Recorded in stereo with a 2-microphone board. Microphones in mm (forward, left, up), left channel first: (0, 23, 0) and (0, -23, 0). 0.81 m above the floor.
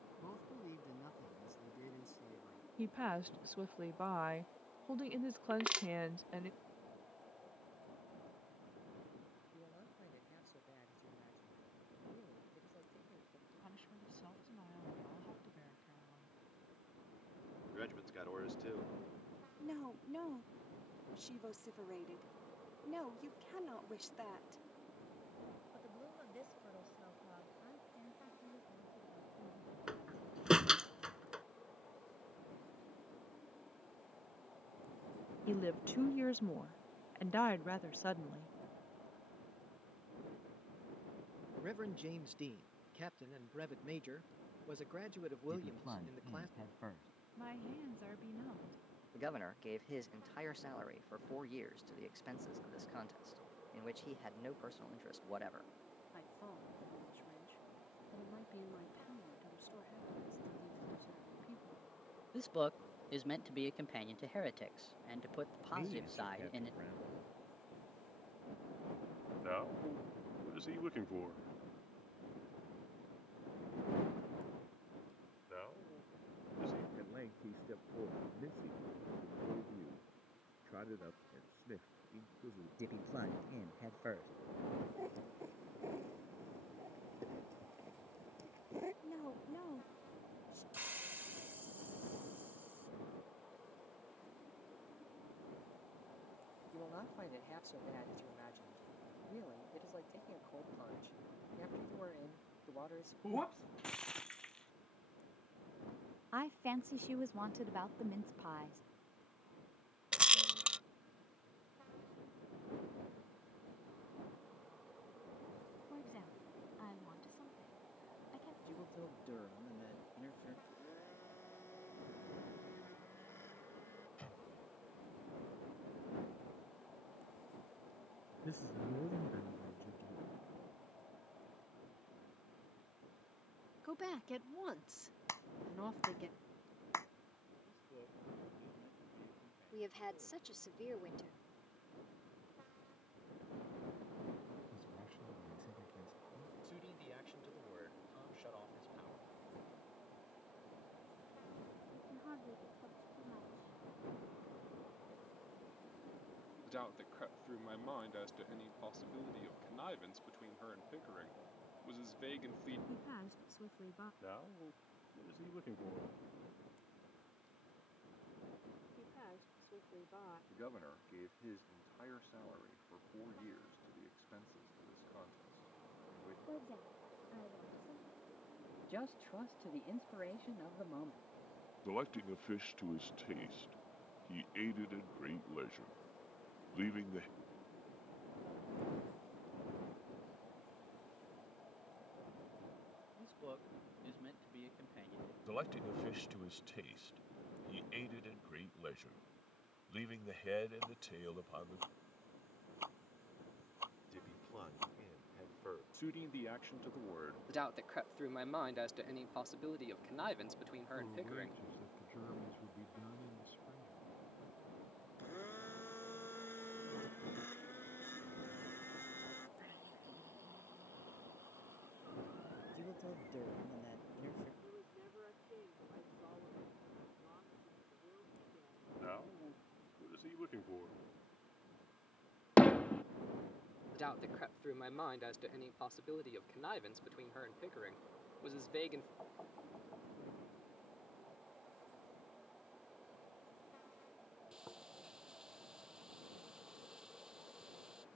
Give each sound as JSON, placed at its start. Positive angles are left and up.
{"t": 0.2, "sound": "a man speaking", "side_deg": 80}
{"t": 2.8, "sound": "a woman speaking", "side_deg": -35}
{"t": 5.5, "sound": "crushing", "side_deg": -25}
{"t": 9.5, "sound": "a man speaking", "side_deg": 75}
{"t": 13.5, "sound": "a woman speaking", "side_deg": 25}
{"t": 17.7, "sound": "a man speaking", "side_deg": 5}
{"t": 19.6, "sound": "a woman speaking", "side_deg": -5}
{"t": 25.7, "sound": "a woman speaking", "side_deg": -20}
{"t": 27.6, "sound": "a woman speaking", "side_deg": 55}
{"t": 29.9, "sound": "a door slam", "side_deg": -15}
{"t": 35.5, "sound": "a woman speaking", "side_deg": 45}
{"t": 41.6, "sound": "a man speaking", "side_deg": -30}
{"t": 45.5, "sound": "a man speaking", "side_deg": 0}
{"t": 47.4, "sound": "a woman speaking", "side_deg": -40}
{"t": 49.1, "sound": "a man speaking", "side_deg": 0}
{"t": 56.1, "sound": "a woman speaking", "side_deg": 50}
{"t": 62.3, "sound": "a man speaking", "side_deg": 10}
{"t": 65.7, "sound": "a man speaking", "side_deg": -65}
{"t": 69.4, "sound": "a man speaking", "side_deg": -20}
{"t": 75.5, "sound": "a man speaking", "side_deg": 10}
{"t": 77.0, "sound": "a man speaking", "side_deg": -60}
{"t": 82.8, "sound": "a man speaking", "side_deg": -90}
{"t": 85.0, "sound": "a cat meowing", "side_deg": -80}
{"t": 89.0, "sound": "a woman speaking", "side_deg": 65}
{"t": 90.7, "sound": "a hiss", "side_deg": -45}
{"t": 96.7, "sound": "a man speaking", "side_deg": 65}
{"t": 103.2, "sound": "breaking glass", "side_deg": 20}
{"t": 106.3, "sound": "a woman speaking", "side_deg": -55}
{"t": 110.1, "sound": "a rattle", "side_deg": -20}
{"t": 115.9, "sound": "a woman speaking", "side_deg": 30}
{"t": 118.7, "sound": "a man speaking", "side_deg": 40}
{"t": 120.7, "sound": "a blender", "side_deg": 65}
{"t": 124.2, "sound": "an explosion", "side_deg": 30}
{"t": 128.4, "sound": "a man speaking", "side_deg": 55}
{"t": 133.8, "sound": "a woman speaking", "side_deg": -10}
{"t": 135.3, "sound": "a clap", "side_deg": 90}
{"t": 137.7, "sound": "a man speaking", "side_deg": 75}
{"t": 139.7, "sound": "a woman speaking", "side_deg": 10}
{"t": 144.7, "sound": "a man speaking", "side_deg": -20}
{"t": 146.6, "sound": "a man speaking", "side_deg": -15}
{"t": 151.9, "sound": "a woman speaking", "side_deg": -70}
{"t": 156.7, "sound": "a man speaking", "side_deg": 15}
{"t": 162.9, "sound": "a woman speaking", "side_deg": 75}
{"t": 164.2, "sound": "a man speaking", "side_deg": 60}
{"t": 169.0, "sound": "a woman speaking", "side_deg": 50}
{"t": 170.5, "sound": "a man speaking", "side_deg": 50}
{"t": 176.5, "sound": "a woman speaking", "side_deg": 45}
{"t": 178.9, "sound": "a man speaking", "side_deg": 35}
{"t": 181.8, "sound": "a man speaking", "side_deg": 25}
{"t": 193.2, "sound": "a man speaking", "side_deg": -35}
{"t": 195.5, "sound": "a man speaking", "side_deg": -5}
{"t": 200.8, "sound": "ticking", "side_deg": -80}
{"t": 204.1, "sound": "a man speaking", "side_deg": 15}
{"t": 205.9, "sound": "a man speaking", "side_deg": 60}
{"t": 207.5, "sound": "a man speaking", "side_deg": -10}
{"t": 210.9, "sound": "a man speaking", "side_deg": 40}
{"t": 215.2, "sound": "a blender", "side_deg": 55}
{"t": 219.6, "sound": "a scream", "side_deg": -75}
{"t": 222.7, "sound": "a man speaking", "side_deg": 60}
{"t": 224.6, "sound": "a woman speaking", "side_deg": -35}
{"t": 229.0, "sound": "a man speaking", "side_deg": 50}
{"t": 232.6, "sound": "hammering", "side_deg": 30}
{"t": 233.9, "sound": "a man speaking", "side_deg": 25}
{"t": 239.2, "sound": "knocking", "side_deg": 20}
{"t": 244.5, "sound": "frying", "side_deg": -15}